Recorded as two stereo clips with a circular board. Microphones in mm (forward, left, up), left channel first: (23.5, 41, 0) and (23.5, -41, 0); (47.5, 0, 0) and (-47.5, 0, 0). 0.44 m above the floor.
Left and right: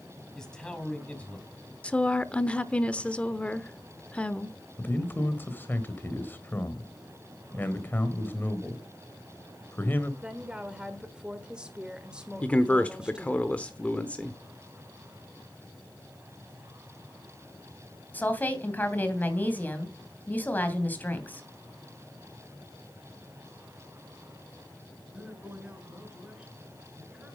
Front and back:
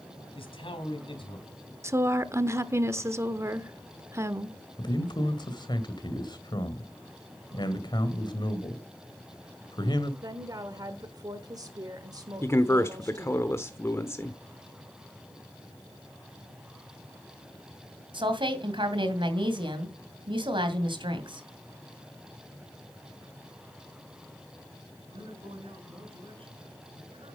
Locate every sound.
0.3 s a man speaking: 5° left, 2.5 m; by 1.5 s 20° left, 3 m
1.8 s a woman speaking: 155° left, 0.9 m
4.8 s a man speaking: 25° left, 1.9 m
10.2 s a woman speaking: 165° right, 1.2 m
12.4 s a man speaking: 30° left, 1.0 m
18.1 s a woman speaking: 155° left, 2.5 m
25.1 s a man speaking: 170° right, 6.5 m